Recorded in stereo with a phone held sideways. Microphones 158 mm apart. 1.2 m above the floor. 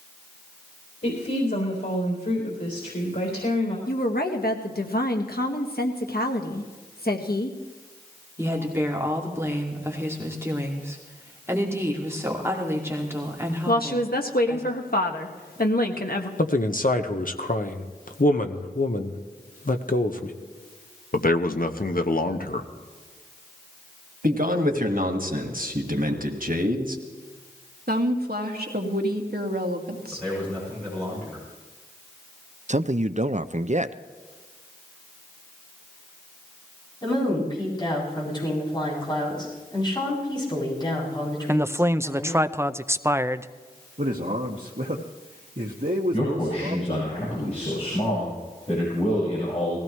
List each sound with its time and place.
1.0 s a woman speaking: 75° left (ahead or behind), 4 m
3.9 s a woman speaking: 75° left (ahead or behind), 1.7 m
8.4 s a woman speaking: 15° right (ahead or behind), 2.5 m
13.7 s a woman speaking: 70° left (ahead or behind), 1.7 m
16.4 s a man speaking: 60° left (ahead or behind), 1.1 m
21.1 s a man speaking: 65° left (ahead or behind), 1.1 m
24.2 s a man speaking: 65° right (ahead or behind), 1.7 m
27.9 s a woman speaking: 80° right, 2 m
30.1 s a man speaking: 10° left (ahead or behind), 7 m
32.7 s a man speaking: 50° right (ahead or behind), 0.5 m
37.0 s a woman speaking: 30° left (ahead or behind), 8 m
41.5 s a man speaking: 15° right (ahead or behind), 0.5 m
44.0 s a man speaking: 60° right (ahead or behind), 1.1 m
46.1 s a man speaking: 45° left (ahead or behind), 5.5 m